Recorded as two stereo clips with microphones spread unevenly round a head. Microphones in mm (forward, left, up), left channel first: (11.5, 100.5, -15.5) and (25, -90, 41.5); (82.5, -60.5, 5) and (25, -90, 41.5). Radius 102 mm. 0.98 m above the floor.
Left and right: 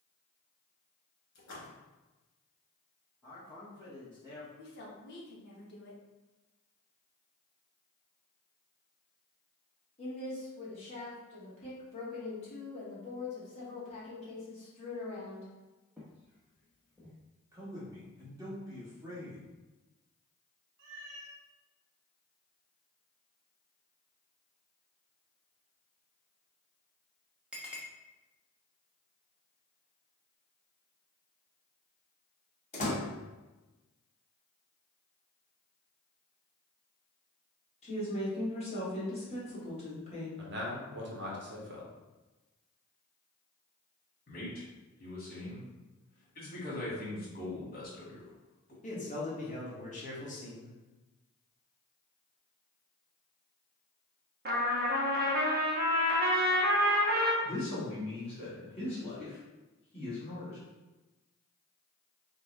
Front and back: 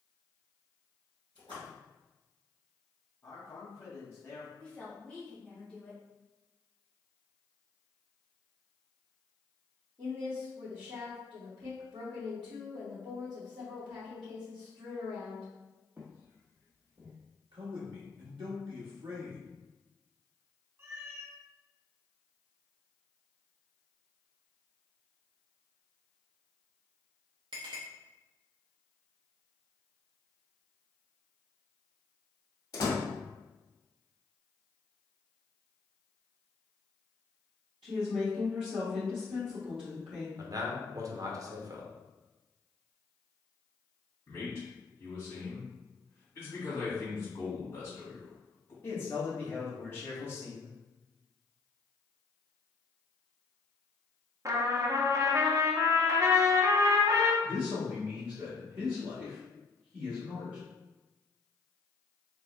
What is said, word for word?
Our confidence there. We felt we could never do it. In this were the shaft and the pick broken in two and the boards of several packing cases strewn around. Come with me and don't be afraid. She is making herself indispensable to the pain. And now, what am I to say, Phil? Mate, you were saying? It's because I think gold best of you. He had seldom beheld a more cheerful scene. This only means that in his life, he is an artist.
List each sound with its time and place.
1.4 s a splash: 105° left, 2 m
3.2 s a man speaking: 30° left, 1.3 m
4.6 s a woman speaking: 90° left, 1.2 m
10.0 s a woman speaking: 145° left, 1.9 m
16.0 s footsteps: 155° right, 1.4 m; by 17.2 s 160° right, 1.9 m
17.5 s a man speaking: 165° right, 1.5 m
20.8 s a cat meowing: 115° right, 1.2 m
27.5 s a clink: 170° right, 0.8 m
32.7 s a door slam: 40° left, 1.7 m
37.8 s a woman speaking: 150° left, 1.8 m
40.4 s a man speaking: 110° right, 1.1 m
44.3 s a man speaking: 60° left, 2 m
48.8 s a man speaking: 60° left, 1.7 m
54.5 s a trumpet: 105° right, 0.9 m
57.4 s a man speaking: 155° left, 2.0 m